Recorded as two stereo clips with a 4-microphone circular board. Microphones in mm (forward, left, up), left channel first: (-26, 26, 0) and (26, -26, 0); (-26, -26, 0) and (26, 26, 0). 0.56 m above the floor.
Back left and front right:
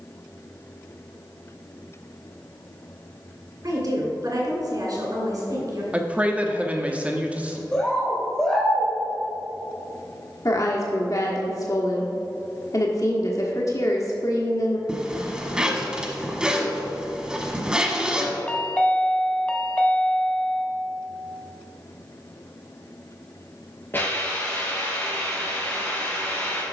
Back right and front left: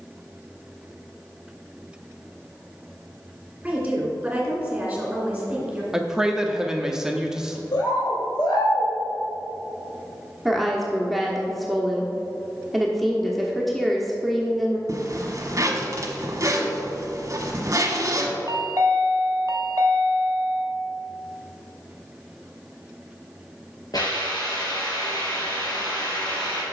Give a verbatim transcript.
I do, but I don't say I shall always think you're... I pray that heaven may send you to sleep. Her eyes grew red and swollen, and it seemed as if her tears screamed and...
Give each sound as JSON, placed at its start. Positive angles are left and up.
{"t": 3.6, "sound": "a woman speaking", "azimuth_deg": -30, "distance_m": 2.5}
{"t": 5.9, "sound": "a man speaking", "azimuth_deg": -20, "distance_m": 0.7}
{"t": 7.7, "sound": "a bird", "azimuth_deg": -145, "distance_m": 2.5}
{"t": 10.4, "sound": "a woman speaking", "azimuth_deg": 135, "distance_m": 1.2}
{"t": 14.9, "sound": "a zipper", "azimuth_deg": 25, "distance_m": 1.1}
{"t": 18.5, "sound": "a chime", "azimuth_deg": 65, "distance_m": 1.0}
{"t": 23.9, "sound": "a hiss", "azimuth_deg": -165, "distance_m": 3.0}